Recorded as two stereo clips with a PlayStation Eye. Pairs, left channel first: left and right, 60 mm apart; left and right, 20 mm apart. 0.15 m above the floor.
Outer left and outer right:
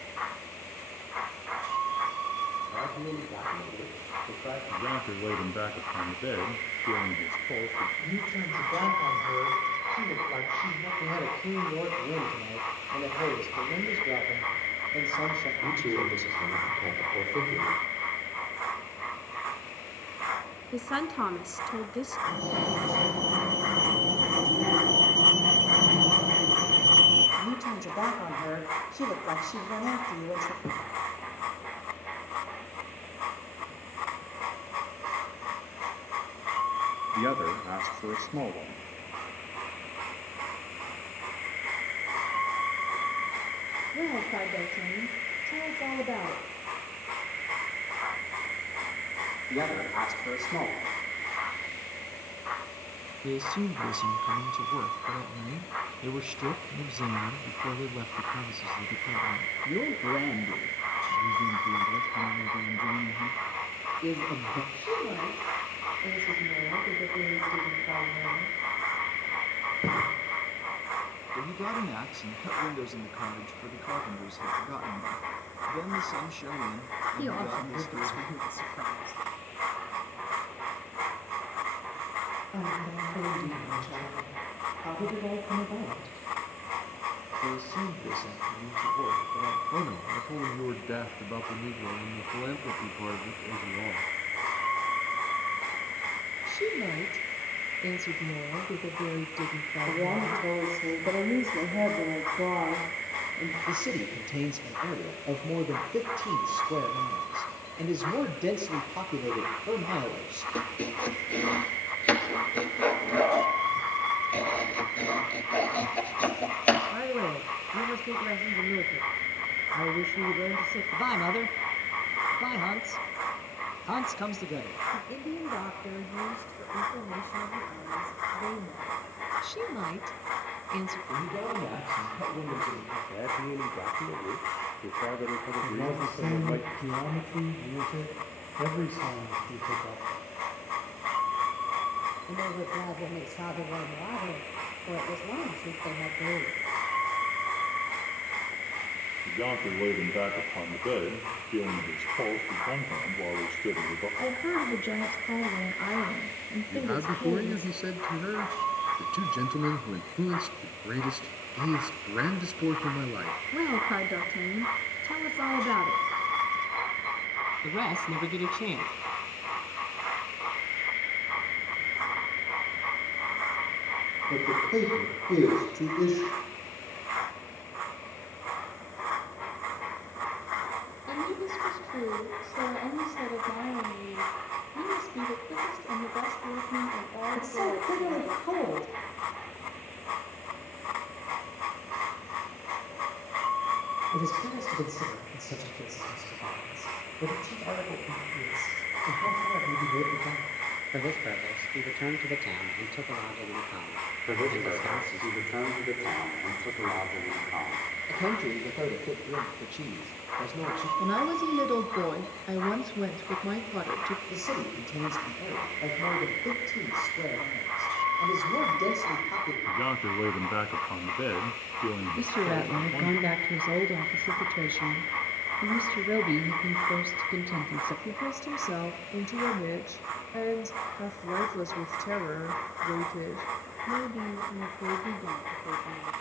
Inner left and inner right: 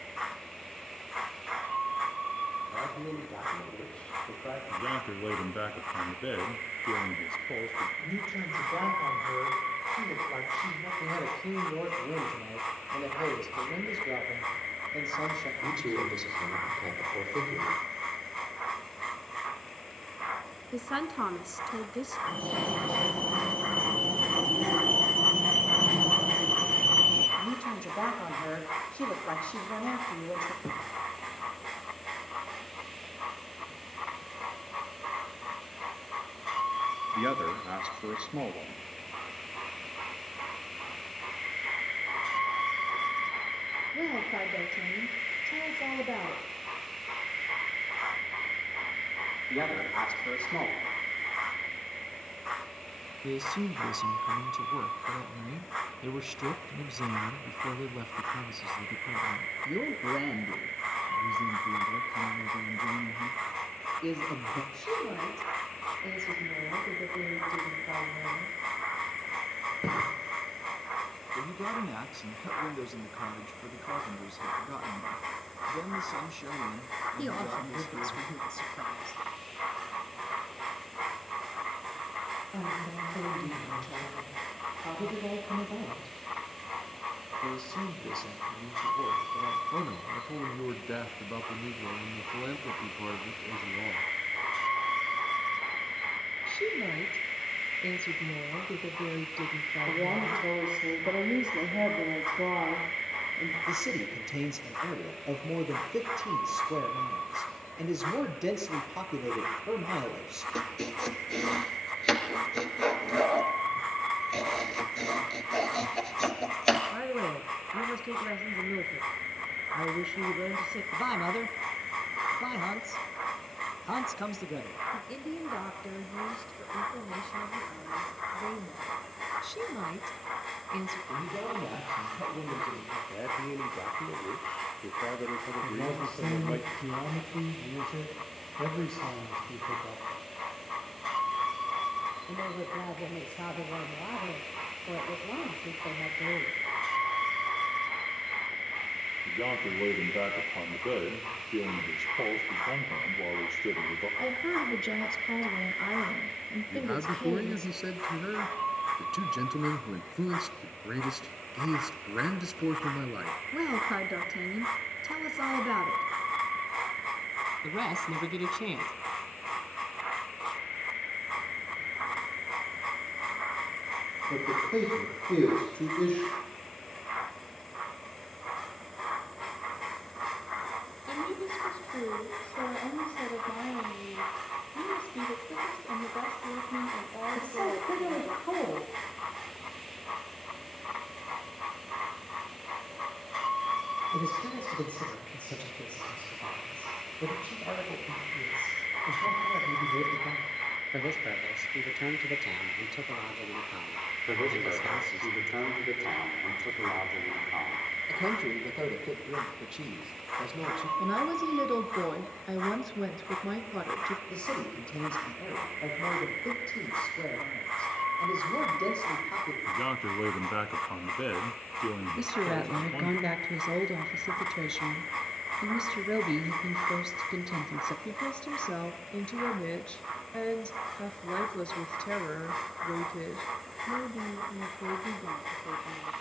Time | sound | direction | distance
2.7 | a man speaking | 45° left (ahead or behind) | 6 m
4.7 | a man speaking | 45° left (ahead or behind) | 1.6 m
8.0 | a man speaking | 15° left (ahead or behind) | 8.5 m
11.0 | a man speaking | 15° left (ahead or behind) | 5.5 m
15.6 | a man speaking | 30° right (ahead or behind) | 7.5 m
20.7 | a woman speaking | 5° right (ahead or behind) | 1.4 m
22.3 | a fire alarm | 70° left (ahead or behind) | 6.5 m
27.4 | a man speaking | 70° left (ahead or behind) | 6 m
30.6 | a thud | 55° left (ahead or behind) | 5 m
37.1 | a man speaking | 55° right (ahead or behind) | 1.8 m
43.9 | a woman speaking | 35° left (ahead or behind) | 4 m
49.5 | a man speaking | 75° left (ahead or behind) | 6.5 m
53.2 | a man speaking | 15° right (ahead or behind) | 1.0 m
59.6 | a man speaking | 30° left (ahead or behind) | 1.8 m
64.7 | a woman speaking | 25° left (ahead or behind) | 7.5 m
69.8 | a thud | 20° left (ahead or behind) | 8 m
71.3 | a man speaking | 5° right (ahead or behind) | 1.3 m
77.2 | a woman speaking | 35° left (ahead or behind) | 2.5 m
82.5 | a woman speaking | 10° left (ahead or behind) | 7.5 m
87.4 | a man speaking | 25° left (ahead or behind) | 3.5 m
89.7 | a man speaking | 30° left (ahead or behind) | 1.8 m
96.5 | a woman speaking | 60° left (ahead or behind) | 2.5 m
99.9 | a woman speaking | 45° right (ahead or behind) | 3 m
103.7 | a man speaking | 20° right (ahead or behind) | 4 m
110.5 | chopping | 25° left (ahead or behind) | 2.5 m
116.9 | a woman speaking | 40° right (ahead or behind) | 1.7 m
120.9 | a man speaking | 5° left (ahead or behind) | 1.2 m
124.9 | a woman speaking | 40° left (ahead or behind) | 2.5 m
129.4 | a woman speaking | 5° right (ahead or behind) | 1.2 m
131.1 | a man speaking | 15° right (ahead or behind) | 5.5 m
133.1 | a man speaking | 50° left (ahead or behind) | 2.5 m
135.6 | a man speaking | 25° left (ahead or behind) | 3.5 m
142.3 | a woman speaking | 70° left (ahead or behind) | 4 m
149.2 | a man speaking | 15° left (ahead or behind) | 3 m
154.2 | a woman speaking | 35° left (ahead or behind) | 2.5 m
156.7 | a man speaking | 15° right (ahead or behind) | 1.7 m
163.5 | a woman speaking | 30° right (ahead or behind) | 1.5 m
167.6 | a man speaking | 20° left (ahead or behind) | 1.1 m
174.3 | a man speaking | 70° left (ahead or behind) | 8 m
181.1 | a woman speaking | 70° left (ahead or behind) | 4.5 m
187.3 | a woman speaking | 80° left | 7.5 m
194.1 | a man speaking | 80° left | 9 m
200.9 | a man speaking | 25° right (ahead or behind) | 2.5 m
204.3 | a man speaking | 30° right (ahead or behind) | 8 m
208.1 | a man speaking | 25° right (ahead or behind) | 4.5 m
211.0 | a woman speaking | 5° left (ahead or behind) | 2.5 m
214.3 | a man speaking | 55° left (ahead or behind) | 7 m
219.7 | a man speaking | 30° left (ahead or behind) | 1.1 m
222.2 | a woman speaking | 30° right (ahead or behind) | 2 m
228.1 | a woman speaking | 55° left (ahead or behind) | 2 m
233.9 | a woman speaking | 10° left (ahead or behind) | 3.5 m